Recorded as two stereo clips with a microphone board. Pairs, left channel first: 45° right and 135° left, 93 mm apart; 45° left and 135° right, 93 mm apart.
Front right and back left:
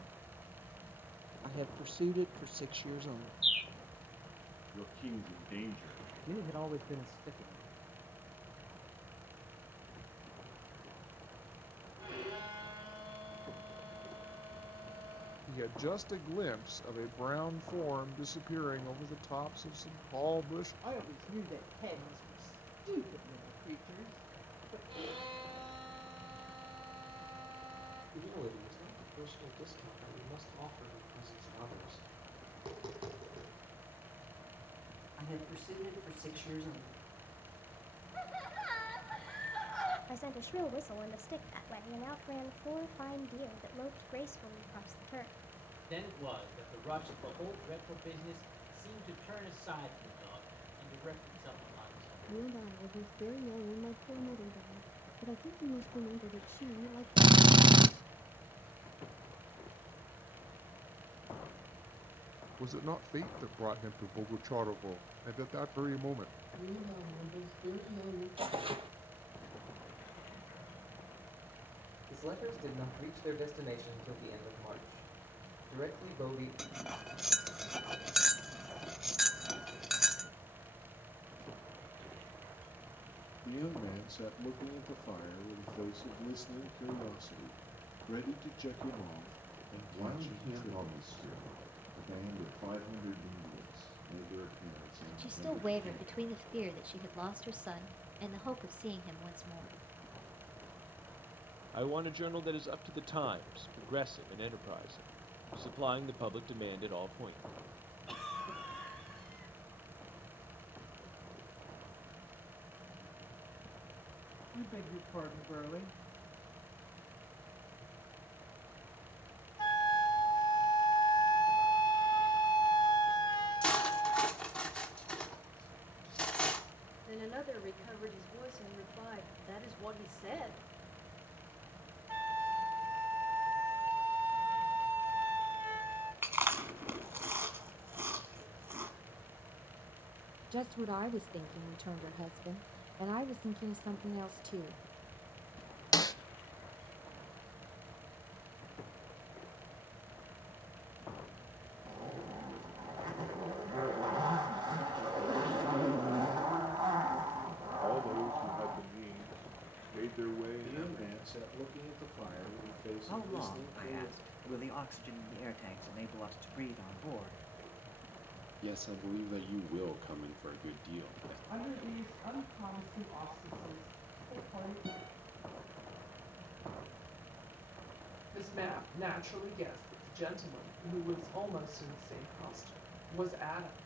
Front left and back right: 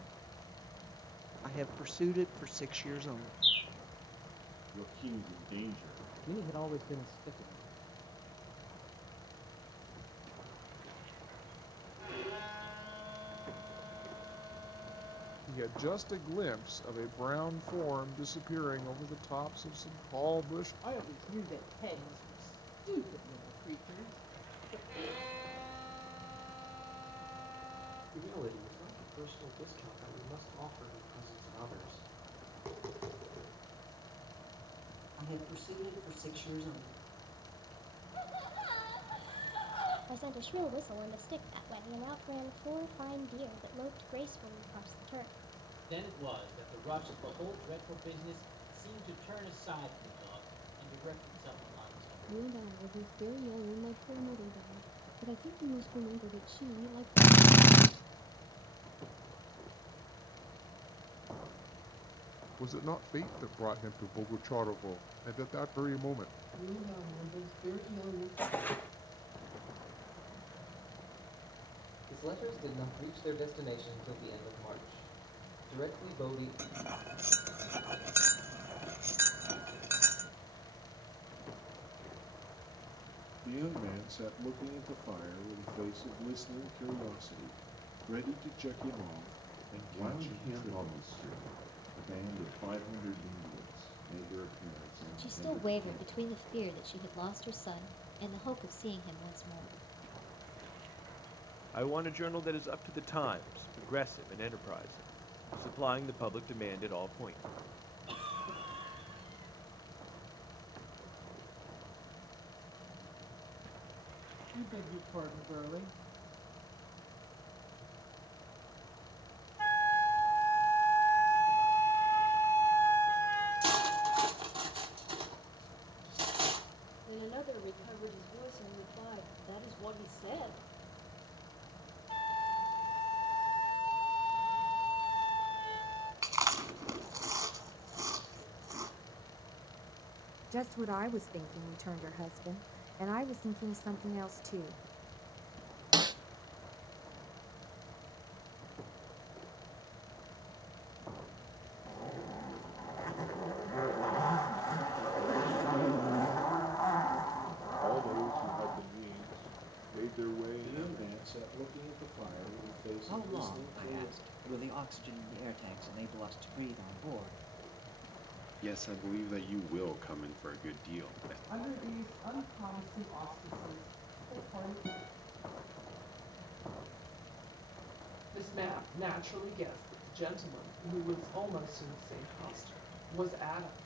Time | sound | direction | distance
1.4 | a woman speaking | 145° left | 0.6 m
3.4 | a bird | 50° left | 1.2 m
4.7 | a man speaking | 120° right | 2.5 m
6.3 | a man speaking | 80° left | 0.7 m
12.0 | a violin | 170° left | 8 m
15.5 | a man speaking | straight ahead | 0.7 m
20.8 | a woman speaking | 90° left | 1.4 m
24.9 | a violin | 150° left | 8 m
28.1 | a man speaking | 155° left | 4.5 m
32.5 | tapping | 160° left | 7 m
35.2 | a woman speaking | 155° right | 7 m
38.1 | laughter | 40° left | 4 m
40.1 | a woman speaking | 110° right | 1.2 m
45.9 | a man speaking | 155° right | 5.5 m
52.3 | a woman speaking | 110° right | 1.3 m
57.2 | a drill | 110° left | 0.7 m
62.6 | a man speaking | 90° left | 0.6 m
66.5 | a woman speaking | 140° left | 5 m
68.4 | tearing paper | 115° left | 1.2 m
72.1 | a man speaking | 85° left | 4 m
76.6 | cutlery clinking | 145° right | 0.5 m
83.4 | a man speaking | 90° right | 2.5 m
89.9 | a man speaking | 160° left | 3.5 m
95.2 | a woman speaking | 60° left | 1.5 m
101.7 | a man speaking | 110° left | 0.7 m
108.1 | a cough | 135° right | 5.5 m
114.5 | a man speaking | 110° right | 3 m
119.6 | a flute | 15° right | 1.0 m
123.6 | cutlery clinking | 125° right | 2.0 m
127.1 | a woman speaking | 55° left | 3.5 m
132.1 | a flute | 65° left | 1.5 m
136.2 | chewing | 170° right | 1.6 m
140.5 | a woman speaking | 165° left | 0.9 m
145.9 | a snare drum | 95° right | 0.6 m
151.8 | a zipper | 100° left | 5 m
157.8 | a man speaking | 165° right | 1.5 m
160.6 | a man speaking | 150° right | 4 m
163.1 | a man speaking | 110° right | 1.9 m
168.6 | a man speaking | 125° left | 1.8 m
171.5 | a woman speaking | 175° left | 8.5 m
174.8 | a guitar | 115° left | 4 m
178.3 | a woman speaking | 175° right | 7 m